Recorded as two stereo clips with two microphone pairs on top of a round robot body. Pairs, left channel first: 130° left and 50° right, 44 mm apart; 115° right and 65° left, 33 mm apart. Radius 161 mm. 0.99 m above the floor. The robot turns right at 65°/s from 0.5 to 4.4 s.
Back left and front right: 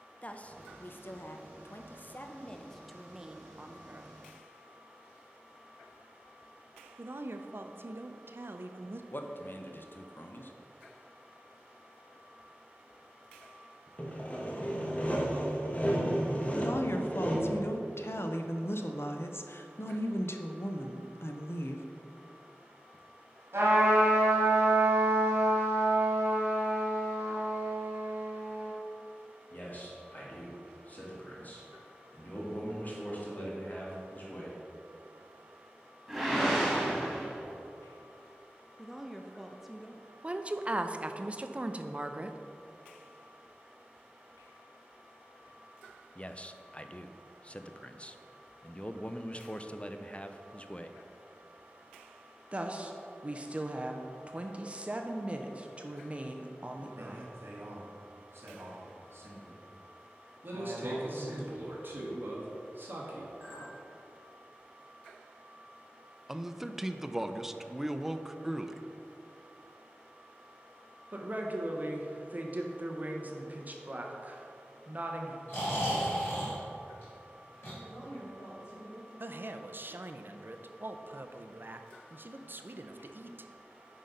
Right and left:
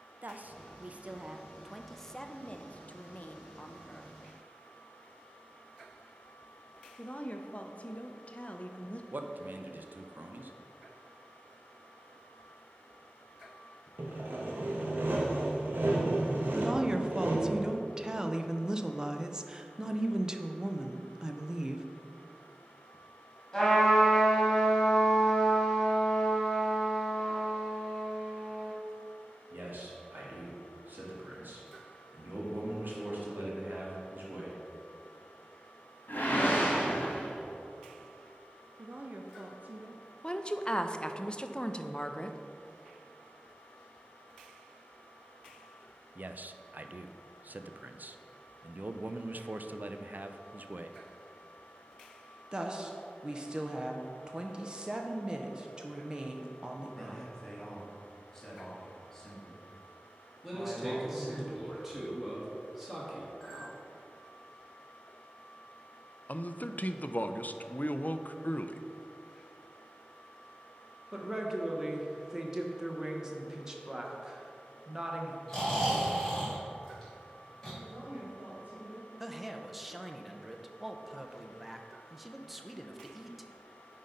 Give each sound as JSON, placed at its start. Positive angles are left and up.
{"t": 0.2, "sound": "a woman speaking", "azimuth_deg": 70, "distance_m": 0.7}
{"t": 7.0, "sound": "a woman speaking", "azimuth_deg": -75, "distance_m": 0.6}
{"t": 9.1, "sound": "a man speaking", "azimuth_deg": 85, "distance_m": 0.6}
{"t": 14.0, "sound": "sawing", "azimuth_deg": 70, "distance_m": 0.8}
{"t": 16.6, "sound": "a woman speaking", "azimuth_deg": 130, "distance_m": 0.7}
{"t": 23.5, "sound": "a trumpet", "azimuth_deg": -40, "distance_m": 2.0}
{"t": 29.5, "sound": "a man speaking", "azimuth_deg": 75, "distance_m": 2.0}
{"t": 36.1, "sound": "a whoosh", "azimuth_deg": -140, "distance_m": 1.4}
{"t": 38.8, "sound": "a woman speaking", "azimuth_deg": 30, "distance_m": 0.5}
{"t": 40.2, "sound": "a woman speaking", "azimuth_deg": -80, "distance_m": 0.6}
{"t": 46.1, "sound": "a man speaking", "azimuth_deg": 65, "distance_m": 0.6}
{"t": 52.5, "sound": "a woman speaking", "azimuth_deg": 0, "distance_m": 0.7}
{"t": 57.0, "sound": "a man speaking", "azimuth_deg": -35, "distance_m": 2.5}
{"t": 60.4, "sound": "a man speaking", "azimuth_deg": -15, "distance_m": 1.9}
{"t": 63.4, "sound": "a clink", "azimuth_deg": -30, "distance_m": 2.5}
{"t": 66.3, "sound": "a man speaking", "azimuth_deg": -125, "distance_m": 0.5}
{"t": 71.1, "sound": "a woman speaking", "azimuth_deg": -10, "distance_m": 1.1}
{"t": 75.5, "sound": "snoring", "azimuth_deg": 165, "distance_m": 3.0}
{"t": 77.8, "sound": "a woman speaking", "azimuth_deg": 105, "distance_m": 2.5}
{"t": 79.2, "sound": "a man speaking", "azimuth_deg": -20, "distance_m": 0.7}